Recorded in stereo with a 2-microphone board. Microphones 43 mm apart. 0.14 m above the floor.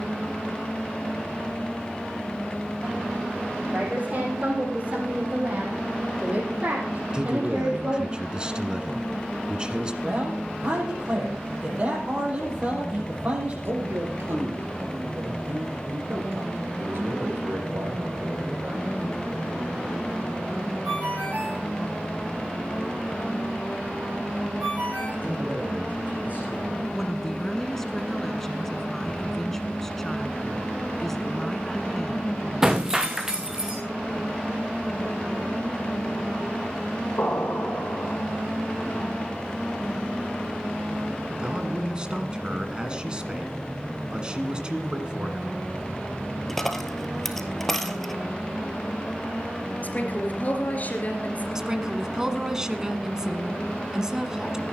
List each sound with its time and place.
3.6 s a woman speaking: 30° right (ahead or behind), 7 m; by 8.1 s 40° right (ahead or behind), 3.5 m
7.1 s a man speaking: 20° right (ahead or behind), 1.6 m
10.0 s a man speaking: 35° right (ahead or behind), 6 m
13.7 s a man speaking: 60° right (ahead or behind), 3.5 m
16.8 s a man speaking: 60° right (ahead or behind), 5.5 m
20.8 s a ringtone: 35° right (ahead or behind), 9.5 m
25.2 s a man speaking: 35° right (ahead or behind), 8 m
26.9 s a woman speaking: 10° left (ahead or behind), 1.2 m
32.6 s breaking glass: 15° right (ahead or behind), 1.7 m
37.2 s an explosion: 60° left (ahead or behind), 5 m
41.3 s a man speaking: 20° right (ahead or behind), 1.7 m
46.5 s a dropped coin: 5° left (ahead or behind), 1.3 m
49.8 s a woman speaking: 35° left (ahead or behind), 3 m
51.5 s a woman speaking: 15° right (ahead or behind), 1.2 m